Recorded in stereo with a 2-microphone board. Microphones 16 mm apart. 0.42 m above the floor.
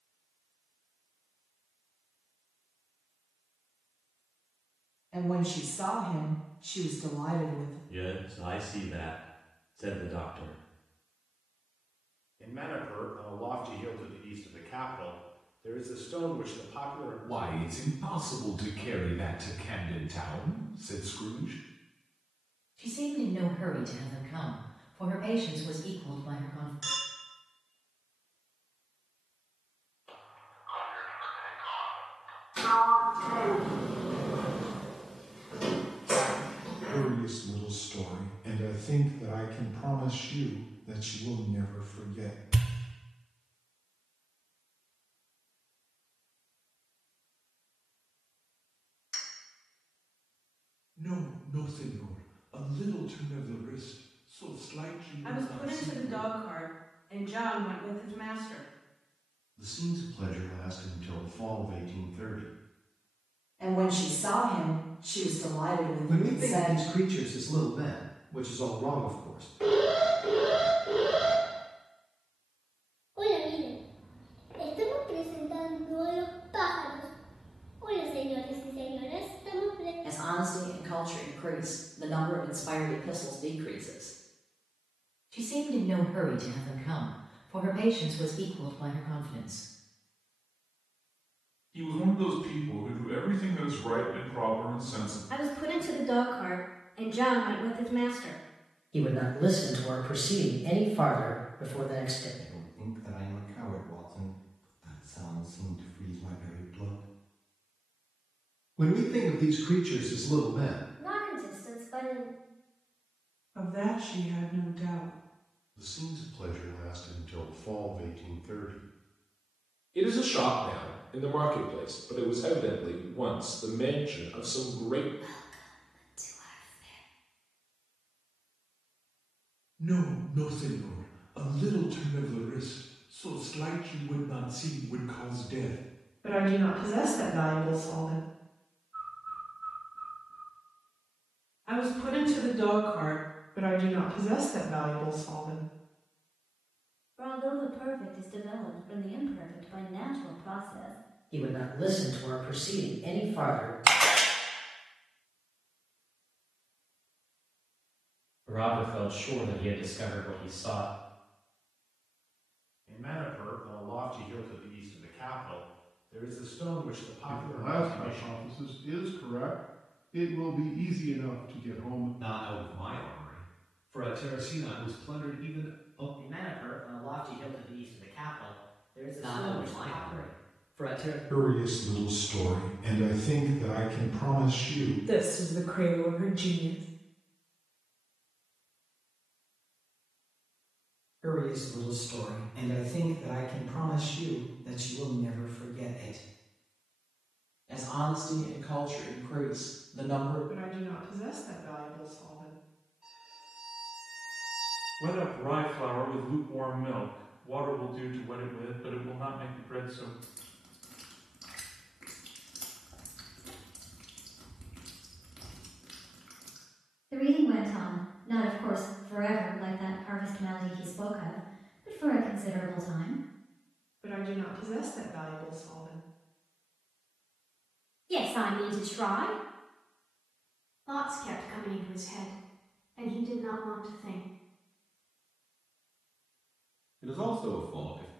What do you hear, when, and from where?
5.1 s a woman speaking: 30° left (ahead or behind), 0.8 m
7.9 s a man speaking: 15° left (ahead or behind), 0.8 m
12.4 s a man speaking: 15° right (ahead or behind), 0.9 m
17.3 s a man speaking: 30° left (ahead or behind), 1.0 m
22.8 s a woman speaking: 25° left (ahead or behind), 1.6 m
26.8 s a clink: 15° right (ahead or behind), 1.9 m
30.1 s a man speaking: 20° left (ahead or behind), 1.1 m
32.6 s a sliding door: 40° left (ahead or behind), 0.8 m
36.9 s a man speaking: centre (ahead or behind), 1.1 m
42.5 s a pop: 15° right (ahead or behind), 0.7 m
49.1 s a clink: 40° right (ahead or behind), 0.9 m
51.0 s a woman speaking: 20° left (ahead or behind), 1.2 m
55.2 s a woman speaking: 5° right (ahead or behind), 1.7 m
59.6 s a man speaking: 50° right (ahead or behind), 1.8 m
63.6 s a woman speaking: centre (ahead or behind), 1.2 m
66.1 s a man speaking: 35° left (ahead or behind), 1.1 m
69.6 s an alarm: 35° right (ahead or behind), 1.1 m
73.2 s a child speaking: 30° right (ahead or behind), 0.7 m
80.0 s a woman speaking: 30° right (ahead or behind), 0.9 m
85.3 s a woman speaking: 20° left (ahead or behind), 1.1 m
91.7 s a man speaking: 10° right (ahead or behind), 1.9 m
95.3 s a woman speaking: 25° left (ahead or behind), 1.0 m
98.9 s a man speaking: 5° left (ahead or behind), 0.8 m
102.4 s a man speaking: 25° right (ahead or behind), 1.4 m
108.8 s a man speaking: 40° left (ahead or behind), 0.9 m
111.0 s a woman speaking: 10° left (ahead or behind), 1.5 m
113.5 s a woman speaking: 60° right (ahead or behind), 1.9 m
115.8 s a man speaking: centre (ahead or behind), 0.8 m
120.0 s a man speaking: 10° right (ahead or behind), 0.8 m
125.2 s whispering: 10° right (ahead or behind), 0.9 m
129.8 s a woman speaking: 15° left (ahead or behind), 1.0 m
136.2 s a woman speaking: 10° right (ahead or behind), 1.5 m
138.9 s a bird: 55° right (ahead or behind), 0.9 m
141.7 s a woman speaking: 30° right (ahead or behind), 1.5 m
143.6 s a woman speaking: 25° left (ahead or behind), 0.9 m
147.2 s a woman speaking: centre (ahead or behind), 1.2 m
151.3 s a man speaking: 10° right (ahead or behind), 1.3 m
153.9 s a camera shutter: 35° right (ahead or behind), 0.8 m
158.5 s a man speaking: 10° right (ahead or behind), 1.8 m
162.9 s a man speaking: 40° right (ahead or behind), 2.0 m
167.3 s a man speaking: 25° right (ahead or behind), 1.2 m
172.2 s a man speaking: 30° right (ahead or behind), 1.9 m
176.2 s a man speaking: 30° right (ahead or behind), 1.5 m
179.2 s a man speaking: 20° left (ahead or behind), 0.8 m
181.3 s a man speaking: 40° left (ahead or behind), 1.5 m
185.1 s a woman speaking: 25° right (ahead or behind), 1.0 m
191.2 s a man speaking: 10° right (ahead or behind), 1.4 m
197.7 s a woman speaking: 45° right (ahead or behind), 1.8 m
200.5 s a woman speaking: 50° right (ahead or behind), 1.7 m
203.0 s a violin: 50° right (ahead or behind), 1.1 m
205.0 s a man speaking: 30° left (ahead or behind), 1.0 m
210.2 s dripping: 45° right (ahead or behind), 0.5 m
217.1 s a woman speaking: 30° right (ahead or behind), 1.7 m
224.0 s a woman speaking: 25° left (ahead or behind), 1.1 m
228.1 s a woman speaking: 20° left (ahead or behind), 0.8 m
230.9 s a woman speaking: 15° left (ahead or behind), 1.3 m
237.0 s a man speaking: 10° left (ahead or behind), 0.7 m